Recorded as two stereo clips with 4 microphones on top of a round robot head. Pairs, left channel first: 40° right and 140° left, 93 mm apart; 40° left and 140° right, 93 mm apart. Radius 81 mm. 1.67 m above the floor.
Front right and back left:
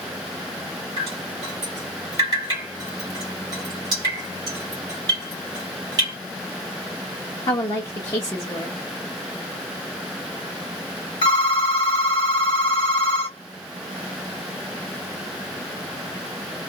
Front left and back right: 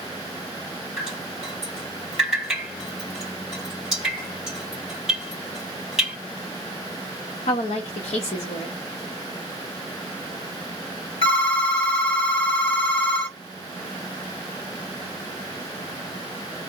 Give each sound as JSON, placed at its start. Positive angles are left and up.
{"t": 1.0, "sound": "dripping", "azimuth_deg": 140, "distance_m": 1.2}
{"t": 7.5, "sound": "a woman speaking", "azimuth_deg": 15, "distance_m": 0.9}
{"t": 11.2, "sound": "a phone ringing", "azimuth_deg": 0, "distance_m": 1.1}